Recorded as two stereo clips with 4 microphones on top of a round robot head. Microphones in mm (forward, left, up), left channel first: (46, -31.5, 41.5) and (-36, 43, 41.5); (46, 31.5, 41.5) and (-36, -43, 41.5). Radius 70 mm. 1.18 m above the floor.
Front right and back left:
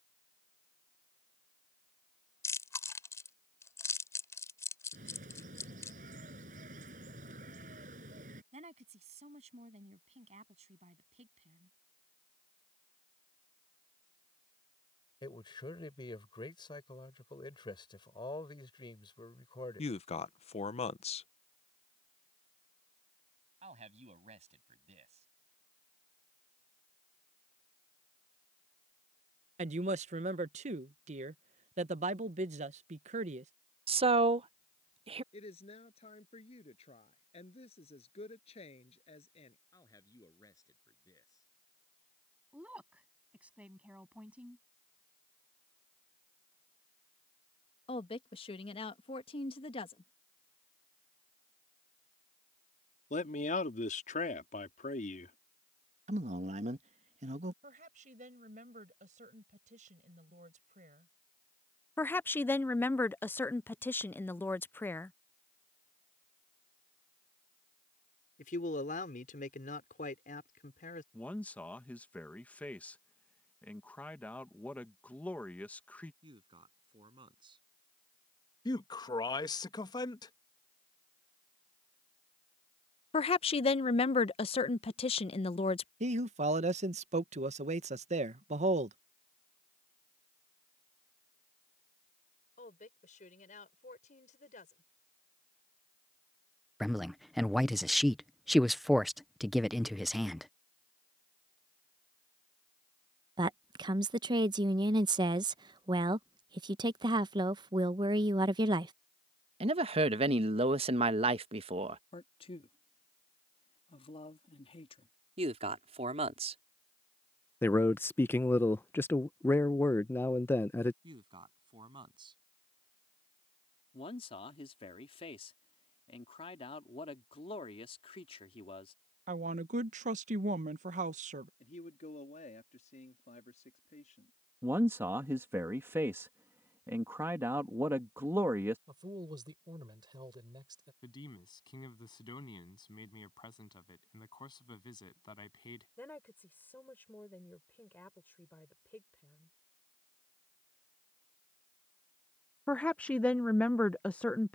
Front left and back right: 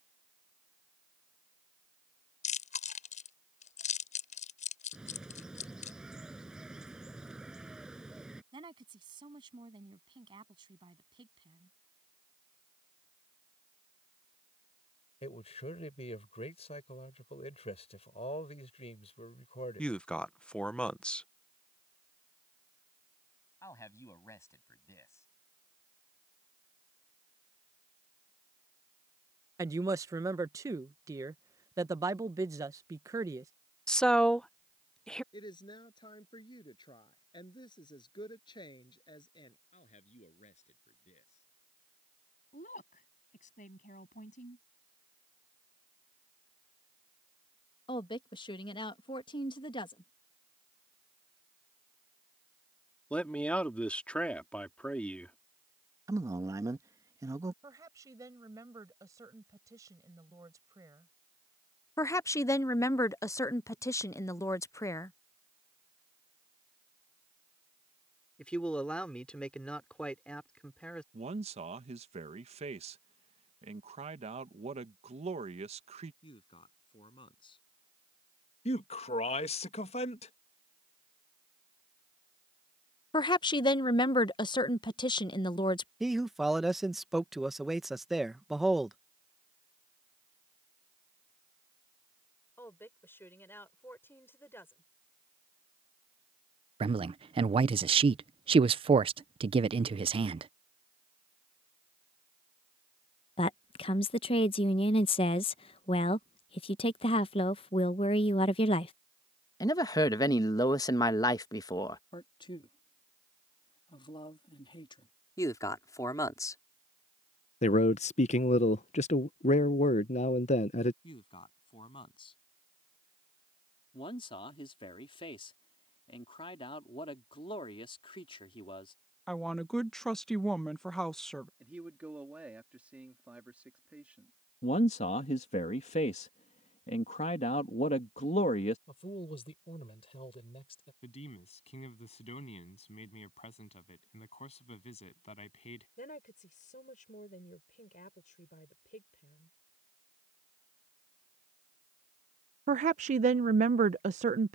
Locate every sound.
2.4 s chewing: 25° left
4.9 s a bird: 140° left
8.5 s a woman speaking: 170° left
15.2 s a man speaking: 10° left
19.8 s a man speaking: 40° right
23.6 s a man speaking: 110° left
29.6 s a woman speaking: 160° left
33.9 s a woman speaking: 125° left
35.3 s a woman speaking: 10° right
39.7 s a man speaking: 20° left
42.5 s a woman speaking: 60° left
47.9 s a woman speaking: 5° right
53.1 s a man speaking: 40° right
56.1 s a man speaking: 160° left
57.6 s a woman speaking: 160° left
62.0 s a woman speaking: 10° left
68.4 s a man speaking: 40° right
71.1 s a man speaking: 120° right
76.2 s a man speaking: 90° left
78.7 s a man speaking: 10° left
83.1 s a woman speaking: 5° right
86.0 s a man speaking: 135° left
92.6 s a woman speaking: 30° right
96.8 s a man speaking: 135° right
103.4 s a woman speaking: 85° left
109.6 s a woman speaking: 100° left
112.1 s a man speaking: 5° right
115.4 s a man speaking: 105° left
117.6 s a man speaking: 30° left
121.0 s a man speaking: 90° left
123.9 s a man speaking: straight ahead
129.3 s a woman speaking: 130° left
131.6 s a man speaking: 60° right
134.6 s a man speaking: 70° left
138.9 s a man speaking: 85° left
141.0 s a man speaking: 10° left
146.0 s a woman speaking: 30° left
152.7 s a woman speaking: 120° right